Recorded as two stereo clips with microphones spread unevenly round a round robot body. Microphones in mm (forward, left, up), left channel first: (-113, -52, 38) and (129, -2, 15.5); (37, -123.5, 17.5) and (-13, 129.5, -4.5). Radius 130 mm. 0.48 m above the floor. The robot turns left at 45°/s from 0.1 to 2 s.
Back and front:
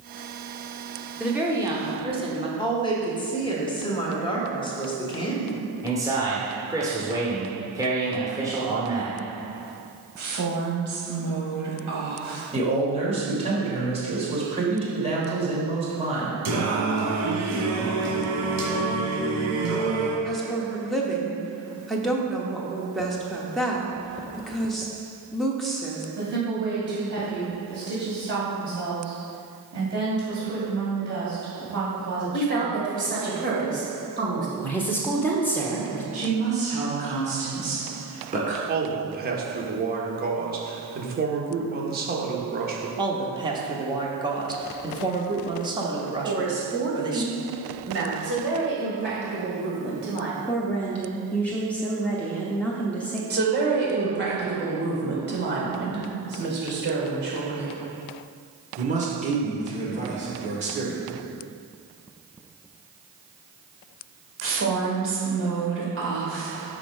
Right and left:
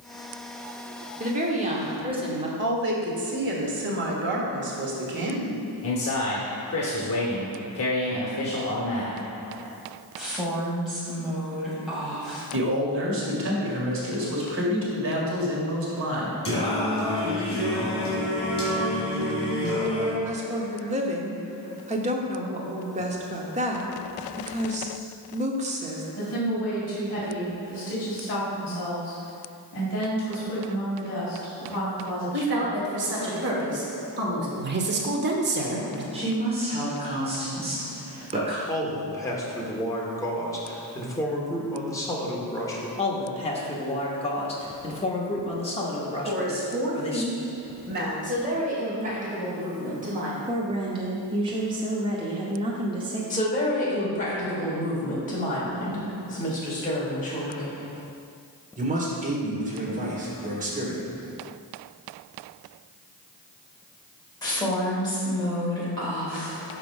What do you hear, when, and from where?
1.2 s a woman speaking: 90° left, 1.2 m; by 2.5 s 55° left, 1.2 m
2.6 s a woman speaking: 120° left, 1.3 m
5.8 s a man speaking: 60° right, 1.3 m
10.2 s a woman speaking: 10° left, 2.5 m
12.5 s a man speaking: 75° left, 2.0 m
16.4 s singing: 10° right, 1.9 m
20.2 s a woman speaking: 95° left, 0.9 m
26.2 s a woman speaking: 35° right, 2 m
32.3 s a woman speaking: 65° left, 2.0 m
34.6 s a woman speaking: 105° left, 1.0 m
36.1 s a woman speaking: 50° left, 1.6 m
38.7 s a man speaking: straight ahead, 1.1 m
43.0 s a man speaking: 30° right, 1.0 m
46.2 s a woman speaking: 55° left, 2 m
48.2 s a woman speaking: 45° left, 2.5 m
50.5 s a woman speaking: 100° left, 0.8 m
53.3 s a woman speaking: 20° right, 2 m
58.8 s a man speaking: 55° left, 1.6 m
64.4 s a woman speaking: 5° right, 2.5 m